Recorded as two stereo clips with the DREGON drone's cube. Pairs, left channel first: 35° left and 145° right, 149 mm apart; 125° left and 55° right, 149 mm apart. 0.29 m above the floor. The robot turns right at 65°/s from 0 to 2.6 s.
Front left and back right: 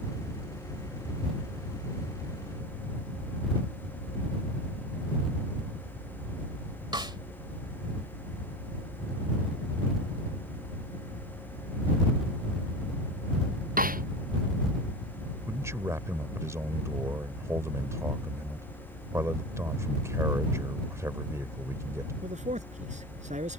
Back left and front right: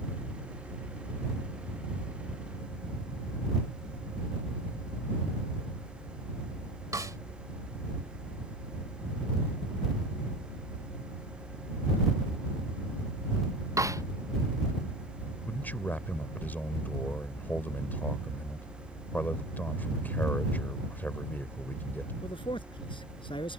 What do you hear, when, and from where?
6.9 s a snare drum: 110° right
13.8 s a snare drum: 125° right
15.5 s a man speaking: straight behind
22.2 s a man speaking: straight behind